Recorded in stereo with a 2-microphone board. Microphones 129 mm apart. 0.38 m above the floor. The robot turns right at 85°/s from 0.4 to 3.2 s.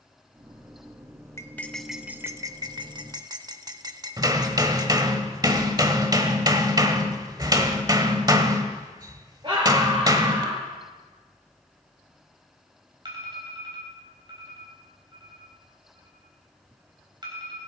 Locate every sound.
1.4 s cutlery clinking: 140° left, 0.6 m; by 5.1 s 65° right, 0.6 m
4.2 s hammering: 30° right (ahead or behind), 1.1 m
9.4 s a scream: 40° right (ahead or behind), 6.5 m
13.1 s an alarm: 35° right (ahead or behind), 3.5 m